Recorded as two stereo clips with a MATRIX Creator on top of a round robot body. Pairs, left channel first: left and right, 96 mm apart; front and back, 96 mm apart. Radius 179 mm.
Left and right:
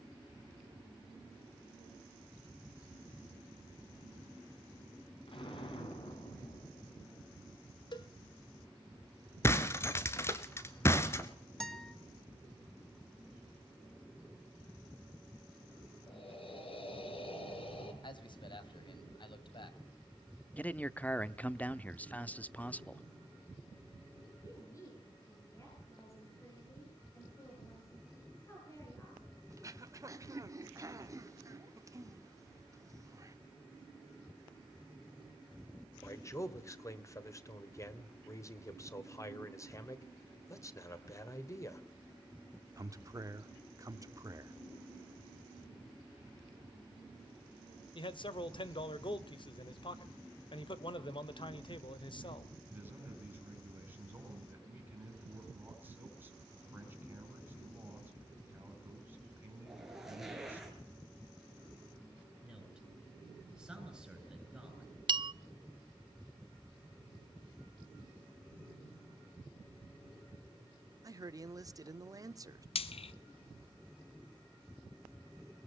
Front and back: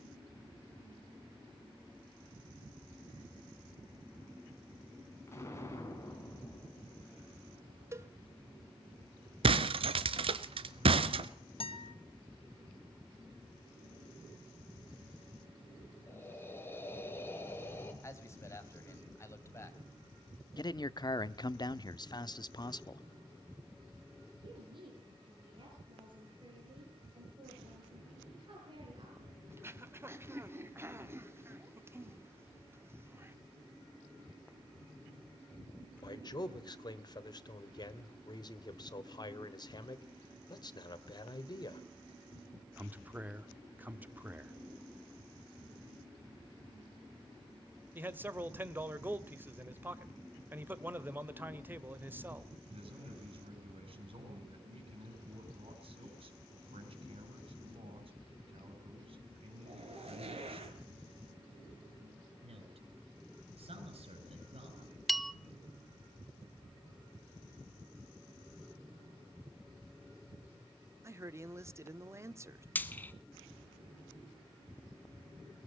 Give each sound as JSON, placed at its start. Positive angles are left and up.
{"t": 5.3, "sound": "an explosion", "azimuth_deg": 65, "distance_m": 4.5}
{"t": 7.9, "sound": "a cowbell", "azimuth_deg": 120, "distance_m": 2.0}
{"t": 9.4, "sound": "breaking glass", "azimuth_deg": 155, "distance_m": 0.9}
{"t": 11.6, "sound": "a guitar", "azimuth_deg": 10, "distance_m": 2.5}
{"t": 16.1, "sound": "breathing", "azimuth_deg": 70, "distance_m": 2.5}
{"t": 18.0, "sound": "a man speaking", "azimuth_deg": 60, "distance_m": 3.5}
{"t": 20.6, "sound": "a man speaking", "azimuth_deg": 20, "distance_m": 1.1}
{"t": 24.4, "sound": "a woman speaking", "azimuth_deg": 150, "distance_m": 9.0}
{"t": 29.5, "sound": "throat clearing", "azimuth_deg": -125, "distance_m": 1.8}
{"t": 36.0, "sound": "a man speaking", "azimuth_deg": 35, "distance_m": 2.5}
{"t": 42.8, "sound": "a man speaking", "azimuth_deg": -115, "distance_m": 1.8}
{"t": 48.0, "sound": "a man speaking", "azimuth_deg": 115, "distance_m": 1.8}
{"t": 52.7, "sound": "a man speaking", "azimuth_deg": -160, "distance_m": 7.0}
{"t": 59.6, "sound": "a zipper", "azimuth_deg": -175, "distance_m": 4.5}
{"t": 62.4, "sound": "a man speaking", "azimuth_deg": -175, "distance_m": 9.0}
{"t": 65.1, "sound": "a bell", "azimuth_deg": -85, "distance_m": 1.0}
{"t": 71.0, "sound": "a man speaking", "azimuth_deg": -125, "distance_m": 1.2}
{"t": 72.8, "sound": "frying", "azimuth_deg": 75, "distance_m": 0.8}